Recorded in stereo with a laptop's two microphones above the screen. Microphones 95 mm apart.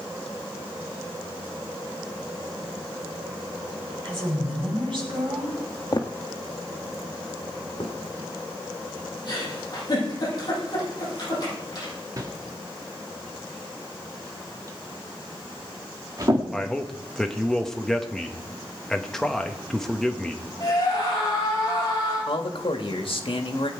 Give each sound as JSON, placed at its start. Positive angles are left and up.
{"t": 4.0, "sound": "a woman speaking", "side_deg": -60, "distance_m": 5.5}
{"t": 5.9, "sound": "footsteps", "side_deg": 40, "distance_m": 1.3}
{"t": 9.2, "sound": "a giggle", "side_deg": 40, "distance_m": 8.0}
{"t": 12.2, "sound": "a whoosh", "side_deg": -40, "distance_m": 1.3}
{"t": 16.5, "sound": "a man speaking", "side_deg": 5, "distance_m": 0.9}
{"t": 20.6, "sound": "a scream", "side_deg": 45, "distance_m": 5.5}
{"t": 22.3, "sound": "a man speaking", "side_deg": 70, "distance_m": 1.6}